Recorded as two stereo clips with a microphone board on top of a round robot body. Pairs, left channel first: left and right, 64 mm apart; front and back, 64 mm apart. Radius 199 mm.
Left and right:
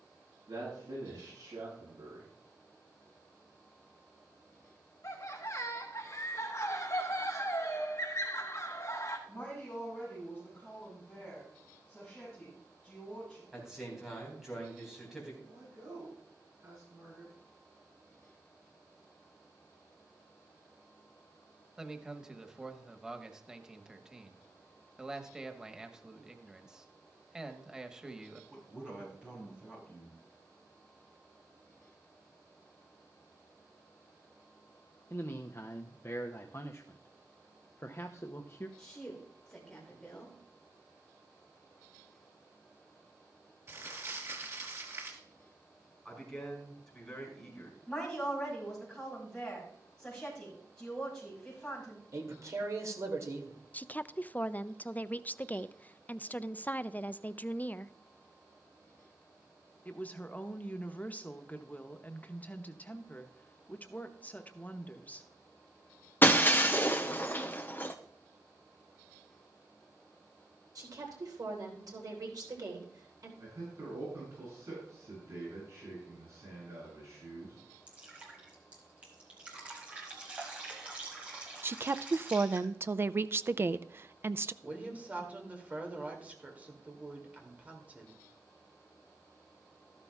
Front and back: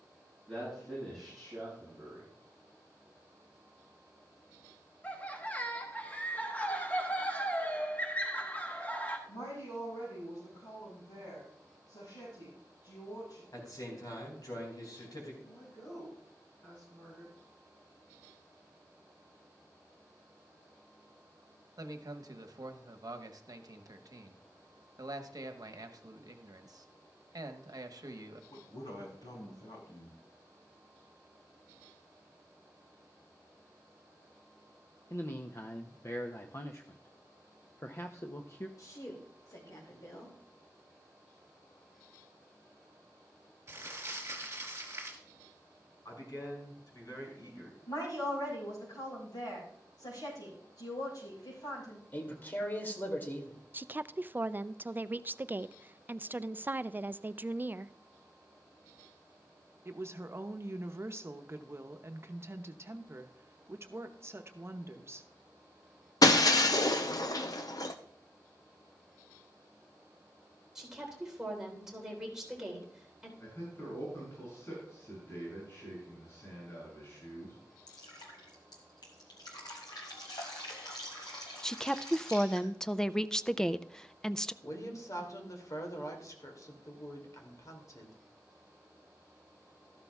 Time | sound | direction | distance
0.5 | a man speaking | 80° right | 7 m
5.0 | laughter | 60° left | 1.3 m
9.3 | a woman speaking | straight ahead | 6.5 m
13.5 | a man speaking | 5° right | 4 m
15.4 | a woman speaking | 55° right | 6 m
21.8 | a man speaking | 170° right | 1.2 m
28.5 | a man speaking | 15° right | 7.5 m
35.1 | a man speaking | 45° left | 0.8 m
38.8 | a woman speaking | 10° left | 2 m
43.7 | crumpling | 135° right | 3 m
46.0 | a man speaking | 5° left | 5 m
47.9 | a woman speaking | 5° left | 6 m
52.1 | a man speaking | 60° right | 2.5 m
53.7 | a woman speaking | 140° left | 0.5 m
59.9 | a woman speaking | 145° left | 1.0 m
66.2 | breaking glass | 30° left | 0.5 m
70.8 | a woman speaking | 95° right | 3 m
73.4 | a man speaking | 55° right | 7 m
77.9 | dripping | 20° right | 1.0 m
81.6 | a woman speaking | 75° right | 0.6 m
84.6 | a woman speaking | 25° right | 2.5 m